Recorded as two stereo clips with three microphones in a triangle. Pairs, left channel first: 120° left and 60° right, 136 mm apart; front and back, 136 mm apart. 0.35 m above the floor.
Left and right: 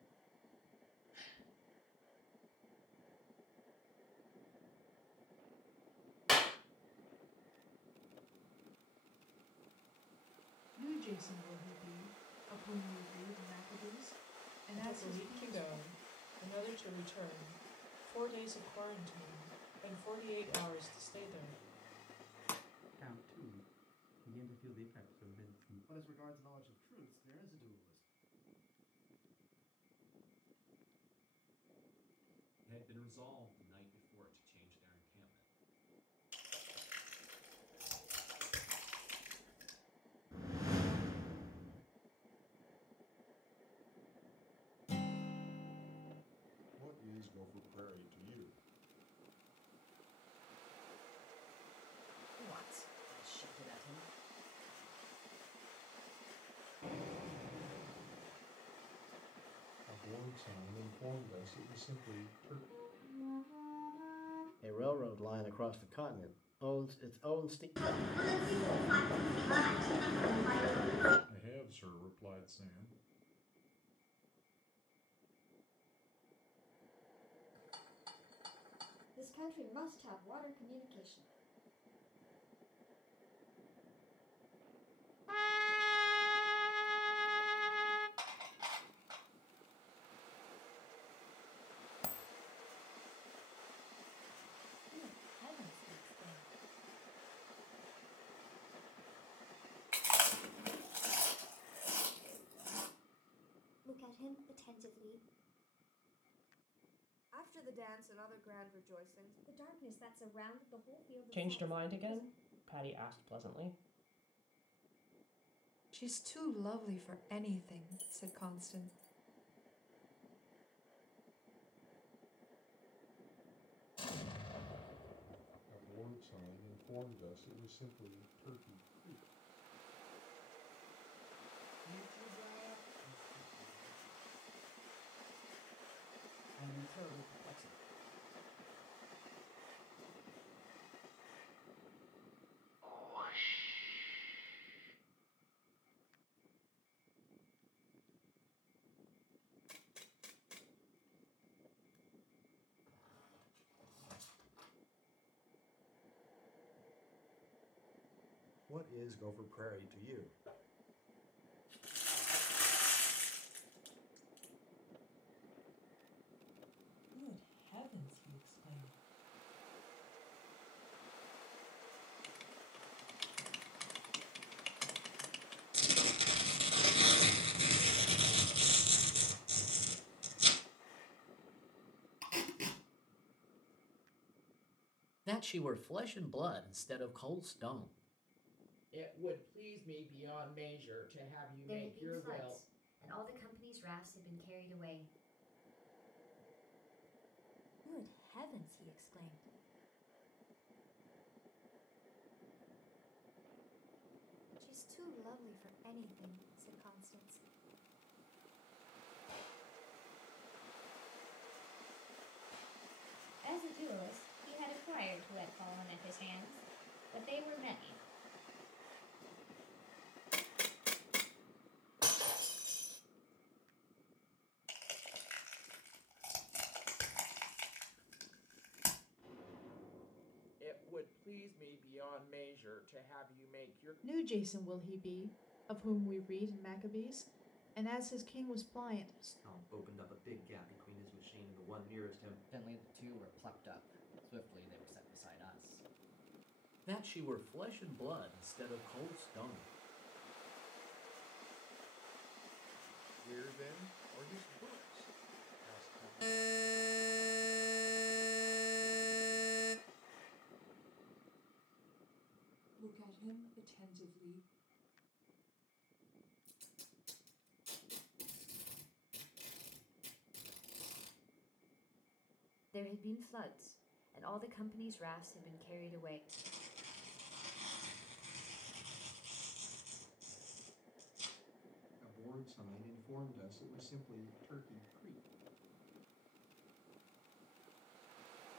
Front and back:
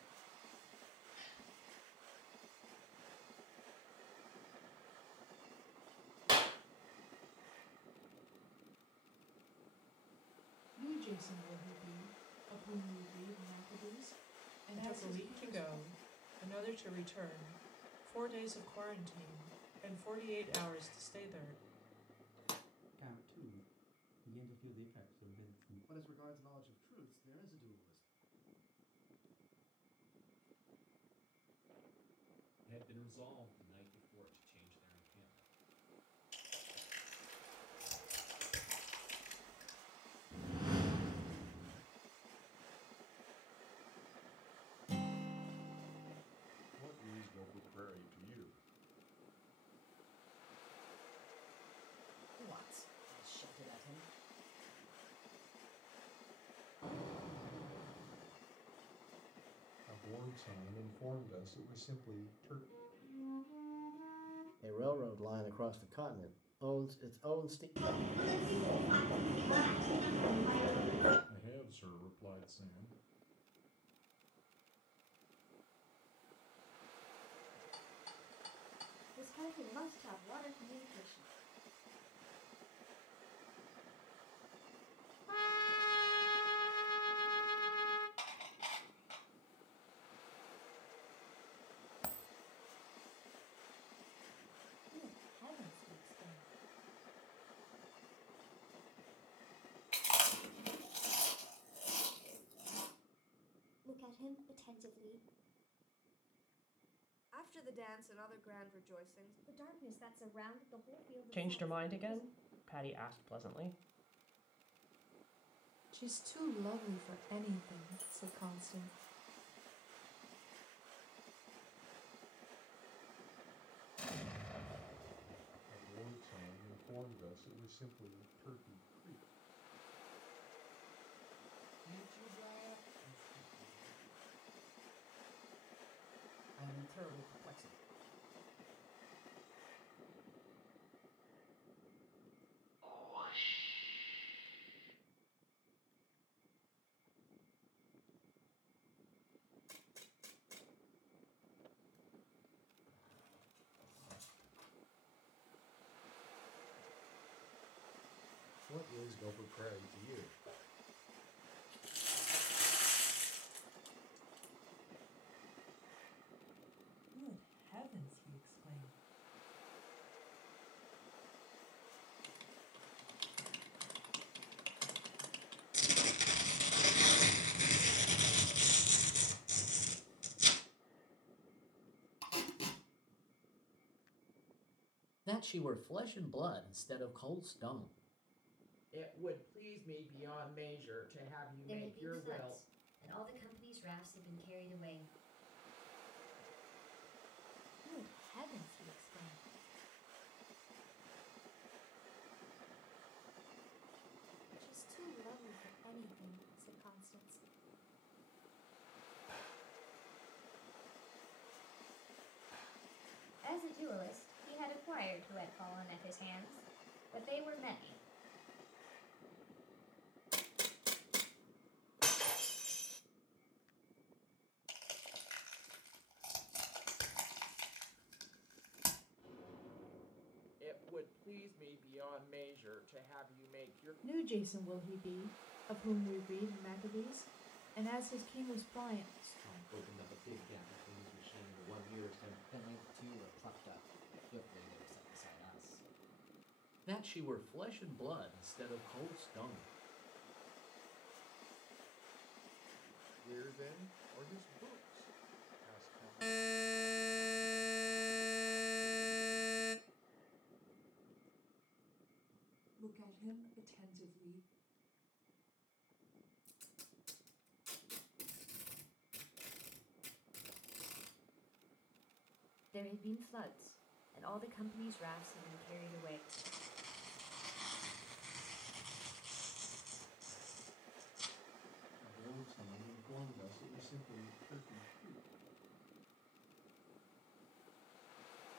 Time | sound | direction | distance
1.1 | a gasp | 10° left | 4 m
6.3 | a clap | 150° right | 1.5 m
10.8 | a woman speaking | 145° right | 2.5 m
14.8 | a woman speaking | 90° left | 1.4 m
20.5 | a drawer | 45° left | 1.1 m
23.0 | a man speaking | 140° right | 2 m
25.9 | a man speaking | 45° left | 3 m
32.7 | a man speaking | 10° left | 4 m
36.3 | crushing | 15° left | 4 m
40.3 | a whoosh | 125° right | 1.5 m
44.9 | a guitar | 150° left | 0.5 m
46.8 | a man speaking | 75° right | 1.3 m
52.4 | a man speaking | 145° right | 1.1 m
56.8 | an explosion | 55° right | 1.8 m
59.9 | a man speaking | 50° right | 1.7 m
62.7 | a flute | 20° left | 2.5 m
64.6 | a man speaking | 170° right | 0.9 m
67.8 | a bird | 150° right | 1.1 m
71.3 | a man speaking | 20° left | 1.2 m
77.5 | a rattle | 10° right | 0.8 m
79.2 | a woman speaking | 100° right | 3.5 m
85.3 | a trumpet | 25° left | 0.7 m
88.2 | dishes clattering | 5° right | 1.4 m
92.0 | a dropped coin | 80° left | 0.5 m
94.9 | a woman speaking | 130° right | 1.3 m
99.9 | chewing | 10° left | 1.5 m
103.8 | a woman speaking | 155° left | 1.1 m
107.3 | a woman speaking | 95° right | 1.0 m
109.5 | a woman speaking | 75° left | 1.0 m
111.3 | a woman speaking | 80° right | 1.3 m
115.9 | a woman speaking | 155° right | 1.0 m
117.9 | keys jangling | 30° right | 1.3 m
124.0 | an explosion | 75° left | 0.6 m
125.7 | a man speaking | 110° left | 1.3 m
131.8 | a woman speaking | 35° right | 1.9 m
136.6 | a man speaking | 130° left | 1.2 m
142.8 | a whoosh | 135° right | 1.8 m
149.7 | a gunshot | 140° right | 1.3 m
152.9 | a squeak | 35° left | 3.5 m
158.7 | a man speaking | 20° right | 0.9 m
160.5 | crumpling | 40° left | 2.5 m
167.1 | a woman speaking | 110° left | 1.4 m
172.2 | writing | 150° right | 0.8 m
175.7 | tearing paper | 20° right | 0.7 m
182.2 | tape being pulled | 50° right | 1.7 m
185.3 | a man speaking | 30° left | 1.0 m
188.9 | a woman speaking | 80° right | 3 m
191.7 | a woman speaking | 15° left | 4 m
197.8 | a woman speaking | 105° left | 0.9 m
204.6 | a woman speaking | 25° right | 1.0 m
209.3 | a gunshot | 80° left | 1.2 m
213.4 | a woman speaking | 65° right | 2 m
220.3 | a gunshot | 170° right | 0.9 m
222.0 | breaking glass | 85° right | 0.6 m
224.7 | crushing | 50° left | 1.7 m
229.2 | an explosion | 35° left | 3 m
230.6 | a woman speaking | 145° left | 0.9 m
234.0 | a woman speaking | 45° left | 0.8 m
239.4 | a man speaking | 135° right | 2.5 m
242.5 | a man speaking | 15° left | 1.8 m
246.9 | a man speaking | 110° right | 1.1 m
253.2 | a man speaking | 155° right | 0.9 m
256.2 | a buzzer | 90° left | 0.8 m
262.8 | a woman speaking | 110° right | 3 m
266.4 | tape being pulled | 90° right | 3 m
272.7 | a woman speaking | 65° left | 1.1 m
276.3 | tearing paper | 90° right | 1.5 m
282.0 | a man speaking | 25° left | 3.5 m